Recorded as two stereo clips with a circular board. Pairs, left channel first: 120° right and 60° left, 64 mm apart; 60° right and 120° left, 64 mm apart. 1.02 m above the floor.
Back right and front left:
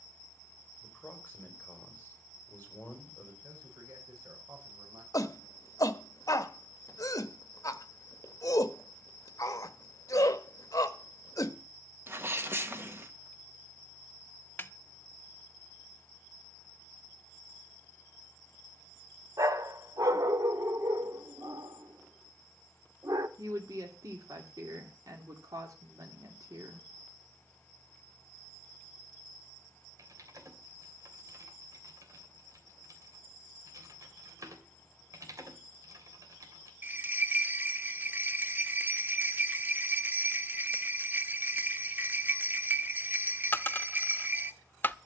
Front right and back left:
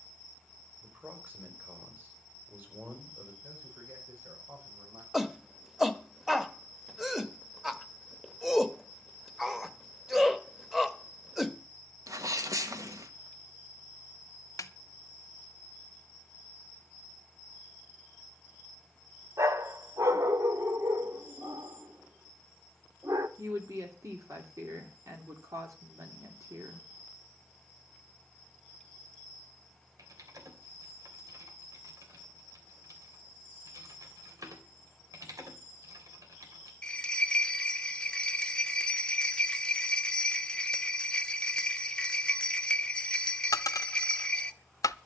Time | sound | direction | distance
0.8 | a man speaking | straight behind | 4.5 m
3.4 | a man speaking | 95° left | 5 m
5.1 | a shout | 155° right | 1.4 m
12.1 | a sneeze | 105° left | 1.7 m
14.6 | a snare drum | 65° right | 0.8 m
19.4 | a dog barking | 85° left | 1.2 m
23.4 | a woman speaking | 85° left | 2.5 m
30.0 | typing on a keyboard | 95° left | 3 m
36.8 | a bell | 10° left | 0.7 m
43.5 | a dropped coin | 65° right | 0.6 m